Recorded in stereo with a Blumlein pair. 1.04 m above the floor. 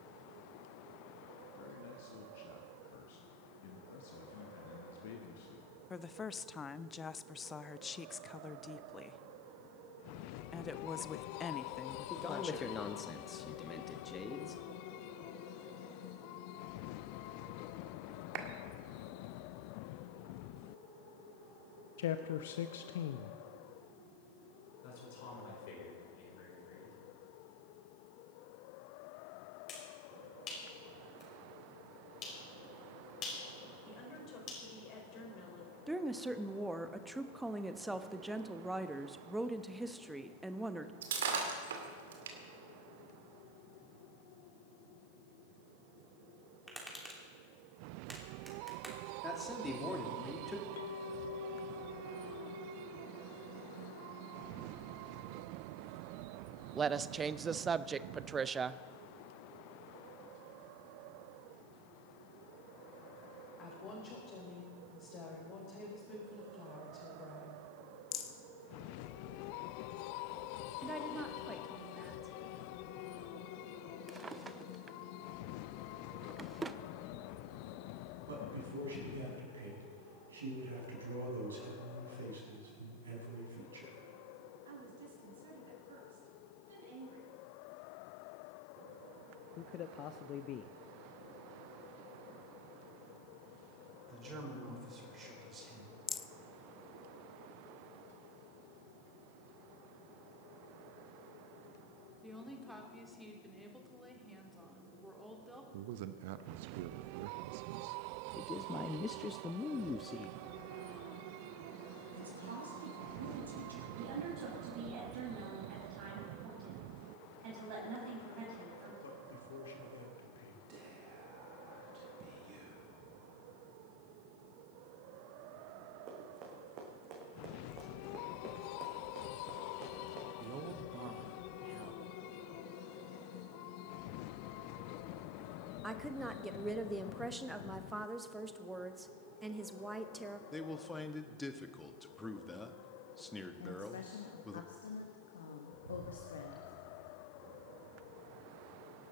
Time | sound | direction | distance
1.6 | a man speaking | 55° left | 1.3 m
5.9 | a woman speaking | 15° left | 0.6 m
12.1 | a man speaking | 15° left | 1.5 m
18.4 | a clap | 40° right | 1.6 m
22.0 | a man speaking | 60° left | 0.6 m
24.8 | a man speaking | 50° left | 4.5 m
29.7 | a finger snap | 35° left | 5 m
33.8 | a woman speaking | 35° left | 4.5 m
35.9 | a woman speaking | 5° right | 1.0 m
41.0 | breaking glass | 60° right | 2 m
46.7 | tapping | 5° right | 3 m
49.2 | a man speaking | 15° left | 3 m
50.8 | a clink | 60° left | 0.8 m
56.8 | a woman speaking | 20° right | 0.5 m
63.6 | a woman speaking | 35° left | 4.5 m
68.1 | a rattle | 40° left | 1.4 m
70.8 | a woman speaking | 15° right | 1.9 m
74.1 | a drawer | 15° right | 0.6 m
78.3 | a man speaking | 70° right | 6.5 m
84.7 | a woman speaking | 60° right | 6 m
89.6 | a man speaking | 35° left | 0.5 m
94.1 | a man speaking | 25° right | 4 m
96.1 | a rattle | 15° left | 0.6 m
102.2 | a woman speaking | 5° right | 3 m
105.7 | a man speaking | 50° right | 0.7 m
108.4 | a man speaking | 15° left | 0.5 m
112.1 | a woman speaking | 70° right | 5.5 m
114.0 | a woman speaking | 45° right | 5.5 m
119.0 | a man speaking | 65° left | 2.5 m
120.7 | whispering | 40° right | 2 m
126.1 | running footsteps | 40° right | 4 m
130.4 | a man speaking | 35° right | 1.1 m
135.8 | a woman speaking | 10° right | 1.2 m
140.5 | a man speaking | 5° left | 1.3 m
143.6 | a woman speaking | 65° left | 1.2 m
145.7 | an explosion | 70° right | 1.6 m